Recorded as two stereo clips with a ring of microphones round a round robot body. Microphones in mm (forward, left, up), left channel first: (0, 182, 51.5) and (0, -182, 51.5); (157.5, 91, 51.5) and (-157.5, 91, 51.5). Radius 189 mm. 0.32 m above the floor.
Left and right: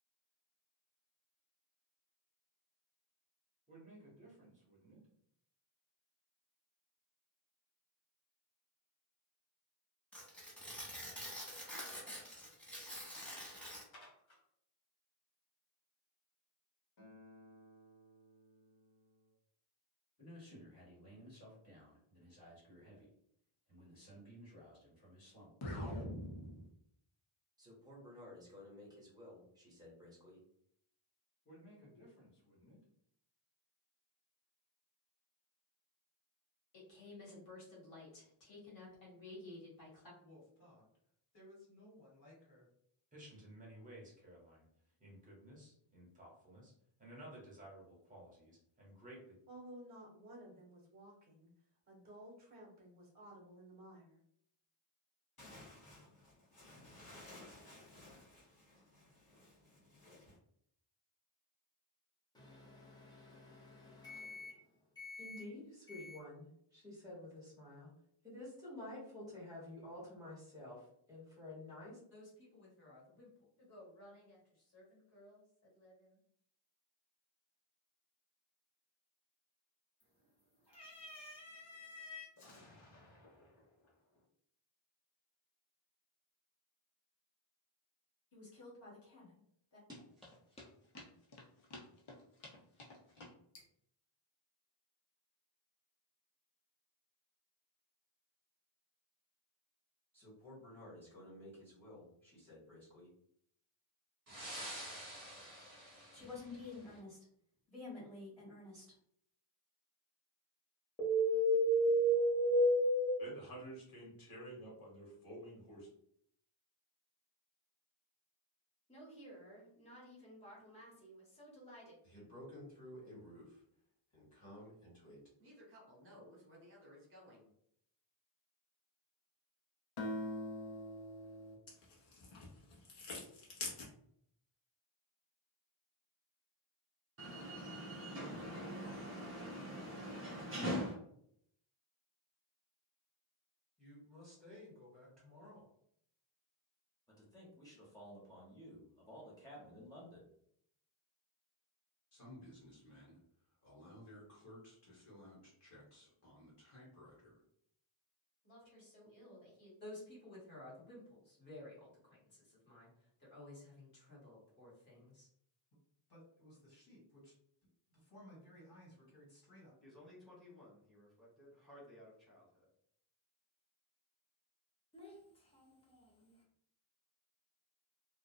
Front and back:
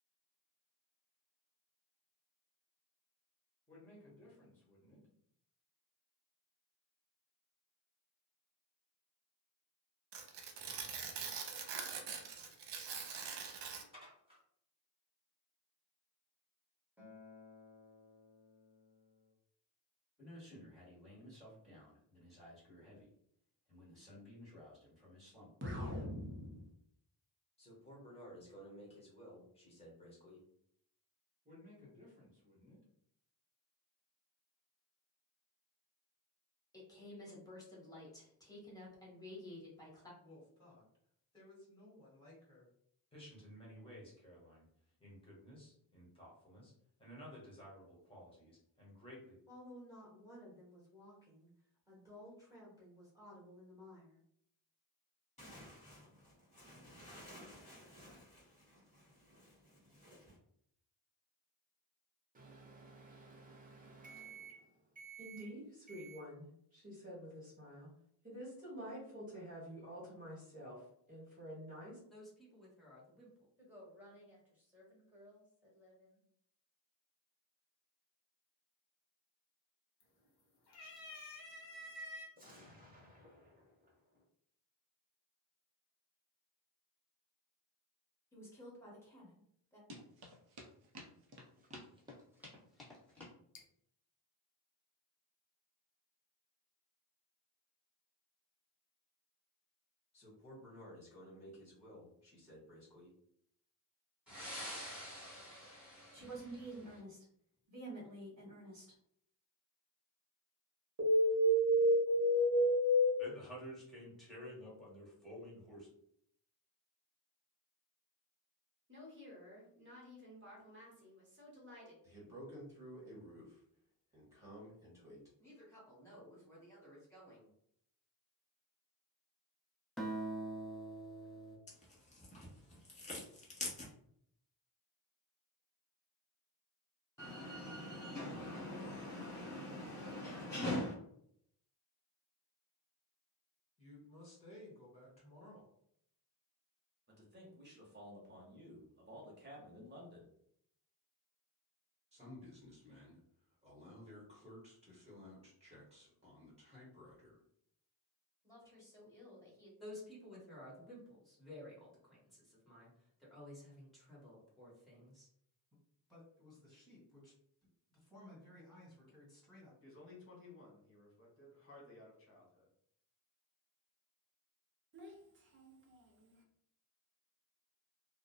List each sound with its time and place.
3.7 s a man speaking: 70° right, 0.9 m
10.1 s tearing paper: 175° left, 0.5 m
13.9 s dishes clattering: 110° left, 1.3 m
17.0 s a guitar: 95° left, 1.0 m
20.2 s a man speaking: 90° left, 1.8 m
25.6 s an explosion: 125° left, 0.6 m
27.6 s a man speaking: 30° right, 0.8 m
31.4 s a man speaking: 130° left, 1.0 m
36.7 s a woman speaking: 75° left, 1.5 m
40.2 s a woman speaking: 70° left, 1.9 m
43.1 s a man speaking: 50° right, 0.9 m
49.5 s a woman speaking: 115° right, 1.1 m
55.4 s tearing paper: 60° left, 2.0 m
62.4 s a microwave: 155° left, 0.6 m
65.2 s a woman speaking: 160° right, 1.4 m
72.1 s a man speaking: 90° left, 1.0 m
73.6 s a woman speaking: 95° left, 1.6 m
80.0 s a cat meowing: 15° left, 1.0 m
82.4 s an explosion: 120° left, 0.8 m
88.3 s a woman speaking: 75° left, 1.3 m
89.9 s running footsteps: 170° right, 0.8 m; by 93.3 s 85° left, 1.4 m
93.5 s dripping: 35° left, 0.7 m
100.1 s a man speaking: 15° left, 1.5 m
104.3 s breathing: 95° right, 1.6 m
106.1 s a woman speaking: 175° left, 1.5 m
111.0 s an alarm: 165° left, 0.9 m
113.2 s a man speaking: 90° left, 1.3 m
118.9 s a woman speaking: 155° left, 1.1 m
122.0 s a man speaking: 105° left, 1.7 m
125.4 s a woman speaking: 75° right, 1.1 m
130.0 s a guitar: 90° left, 0.7 m
131.7 s tearing paper: 70° left, 0.9 m
137.2 s a door slam: 70° right, 1.1 m
143.8 s a man speaking: 5° left, 1.4 m
147.1 s a man speaking: 165° left, 0.9 m
152.1 s a man speaking: 115° left, 1.1 m
158.4 s a woman speaking: 80° left, 1.9 m
159.8 s a man speaking: 90° left, 1.3 m
165.7 s a man speaking: 90° left, 1.9 m
169.8 s a man speaking: straight ahead, 1.1 m
174.9 s a child speaking: 155° left, 0.7 m